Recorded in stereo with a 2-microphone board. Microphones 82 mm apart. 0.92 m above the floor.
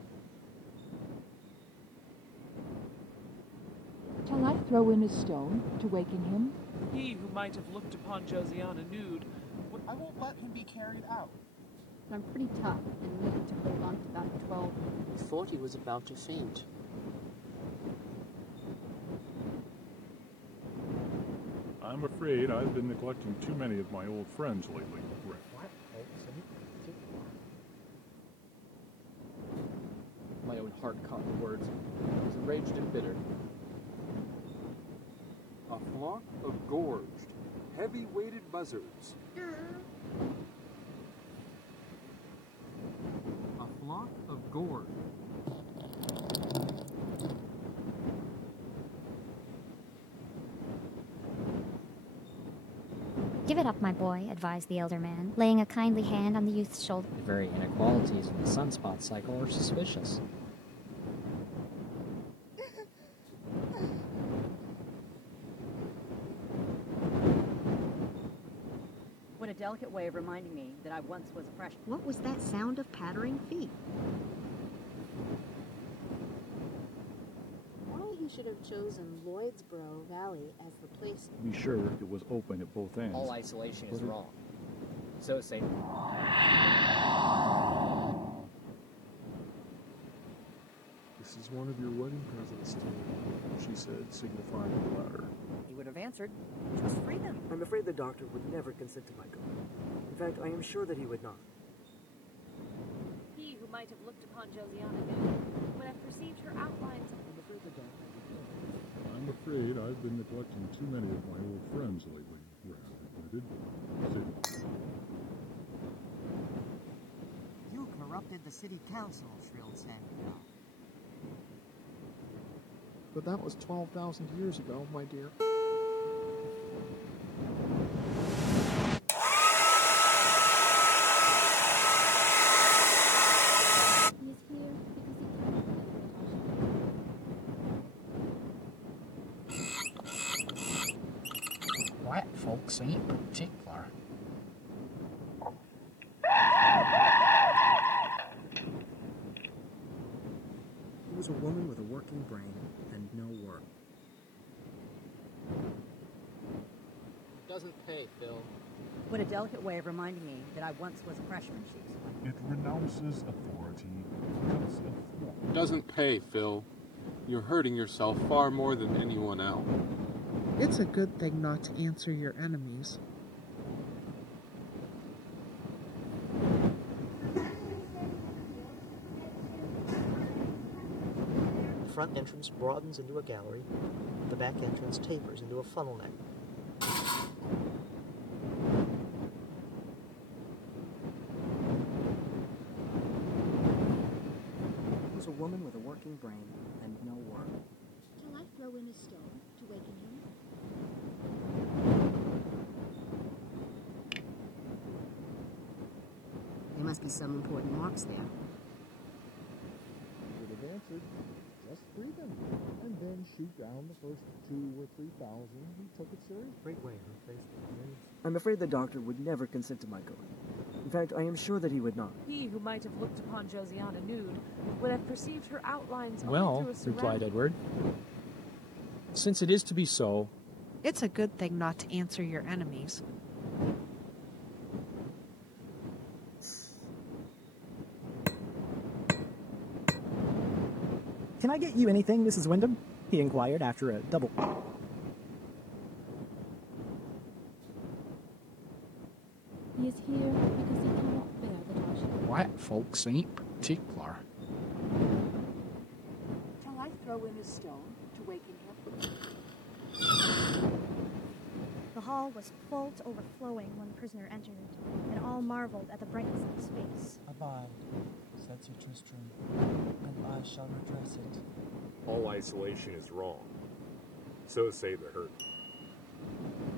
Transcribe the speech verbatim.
Shall I throw in a stone to waken him? He who might have looked upon Josiana nude... I won't let him be carried out. I'm pretty tough and need to hold on to that twelve. I thought he was about to faint. I'm afraid I've been neglecting too many of my old friends lately, Rick. My own heart caught the words. I was enraged and bitter. A flock of gorged, heavy-weighted buzzards. A flock of gorged. Give it up, my boy, advised the elder man, laying a kindly hand on the youth's shoulder. The very inequalities in the sunspot cycle are suspicious. What a delicate way of reminding me that I once was a freshman. What was that sound of pattering feet? Should have chosen Lloydsboro Valley as the place. Be sure it was open at both ends. All isolation is wrong. So say. This is one of your wedding presents to me, she said, signifying the latter. He would have answered, just free them. I'm afraid the doctor would never consent to my going. In fact, I am sure that he would not. He who might have looked upon Josiana would have perceived her outlines. I'm afraid the doctor. I'm afraid I've been neglecting too many of my old friends lately, Rahab admitted. You corrupted the city council, shrilled Samuel. But that was twelve thousand years ago, my dear. Folks ain't particular. He was a woman with a working brain and no work. Doesn't pay, Phil. What a delicate way of reminding me that I once was a freshman, she explained. It renounces authority because of what? Doesn't pay, Phil. You're hurting yourself far more than anyone else. It's a good thing not to answer your enemies. The front entrance broadens into a gallery. The back entrance tapers into a funnel neck. He was a woman with a working brain and no work. Shall I throw in a stone to waken him? There must be some important marks there. Would have answered, just free them, and then shoot down the first two or three thousand who took it seriously. Great way to face the I'm afraid the doctor would never consent to my going. In fact, I am sure that he would not. He who might have looked upon Josiana nude would have perceived her outlines well, only through a replied Edward. Since it is to be so, it's a good thing not to answer your enemies. Can I get you anything, Missus Wyndham? He inquired after a double... He is here because he cannot bear the dark. White folks ain't particular. Shall I throw in a stone to waken him? The hall was full to overflowing when the prisoner entered, and all marveled at the brightness of his face. Abide, said Sir Tristram, and I shall redress it. All isolation is wrong. So say the hurt.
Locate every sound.
4.3 s a woman speaking: 65° right (ahead or behind)
6.9 s a woman speaking: centre (ahead or behind)
9.9 s a woman speaking: 80° left
12.1 s a woman speaking: 55° right (ahead or behind)
15.1 s a woman speaking: 55° right (ahead or behind)
21.8 s a man speaking: 25° right (ahead or behind)
25.5 s a man speaking: 15° left (ahead or behind)
30.4 s a man speaking: 50° right (ahead or behind)
35.7 s a man speaking: 50° right (ahead or behind)
39.4 s a child speaking: 10° left (ahead or behind)
43.6 s a man speaking: 50° left (ahead or behind)
45.5 s dripping: 55° left (ahead or behind)
53.5 s a woman speaking: 5° right (ahead or behind)
57.2 s a man speaking: 60° left (ahead or behind)
62.6 s a gasp: 45° left (ahead or behind)
69.4 s a woman speaking: centre (ahead or behind)
71.9 s a woman speaking: 10° left (ahead or behind)
77.9 s a woman speaking: 80° left
81.4 s a man speaking: centre (ahead or behind)
83.1 s a man speaking: 50° left (ahead or behind)
85.7 s a whoosh: 85° right
91.2 s a man speaking: 40° left (ahead or behind)
95.7 s a man speaking: 25° right (ahead or behind)
97.5 s a man speaking: 30° left (ahead or behind)
103.4 s a woman speaking: 20° right (ahead or behind)
107.3 s a man speaking: 85° left
109.0 s a man speaking: 85° left
114.4 s breaking glass: 5° left (ahead or behind)
117.7 s a man speaking: 40° left (ahead or behind)
123.2 s a woman speaking: 55° left (ahead or behind)
125.4 s a guitar: 40° right (ahead or behind)
127.8 s an explosion: centre (ahead or behind)
129.1 s a hair dryer: 30° left (ahead or behind)
134.2 s a woman speaking: 65° right (ahead or behind)
139.5 s a bird: centre (ahead or behind)
142.0 s a man speaking: 10° left (ahead or behind)
145.4 s a scream: 30° left (ahead or behind)
151.1 s a man speaking: 35° left (ahead or behind)
157.4 s a man speaking: 65° left (ahead or behind)
159.1 s a woman speaking: 35° right (ahead or behind)
162.2 s a man speaking: centre (ahead or behind)
165.4 s a man speaking: 70° left (ahead or behind)
170.6 s a woman speaking: 55° left (ahead or behind)
177.1 s a child speaking: 40° left (ahead or behind)
181.8 s a man speaking: 80° right
186.8 s dishes clattering: 75° left (ahead or behind)
195.1 s a man speaking: 40° left (ahead or behind)
198.2 s a woman speaking: 70° left (ahead or behind)
204.1 s a finger snap: 15° right (ahead or behind)
206.8 s a woman speaking: 35° left (ahead or behind)
210.3 s a man speaking: 65° left (ahead or behind)
216.6 s a man speaking: 35° right (ahead or behind)
218.2 s a man speaking: 45° left (ahead or behind)
222.3 s a woman speaking: 40° left (ahead or behind)
226.2 s a man speaking: 60° left (ahead or behind)
230.8 s a woman speaking: 5° right (ahead or behind)
236.4 s a hiss: 30° left (ahead or behind)
238.3 s hammering: 35° right (ahead or behind)
241.4 s a man speaking: 30° right (ahead or behind)
244.4 s an explosion: 30° right (ahead or behind)
249.8 s a woman speaking: 75° right (ahead or behind)
252.3 s a man speaking: 10° right (ahead or behind)
256.6 s a woman speaking: 35° left (ahead or behind)
258.9 s a squeak: 70° left (ahead or behind)
261.9 s a woman speaking: 5° left (ahead or behind)
267.3 s a woman speaking: 85° right
272.1 s a man speaking: 35° right (ahead or behind)
275.4 s a clink: 70° left (ahead or behind)